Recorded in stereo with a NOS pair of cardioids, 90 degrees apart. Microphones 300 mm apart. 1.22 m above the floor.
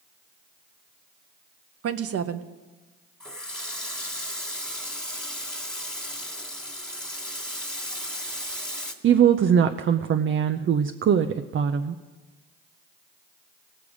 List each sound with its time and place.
1.8 s a woman speaking: 50° right, 1.0 m
3.2 s a running tap: 5° left, 2 m
9.0 s a woman speaking: 45° right, 0.6 m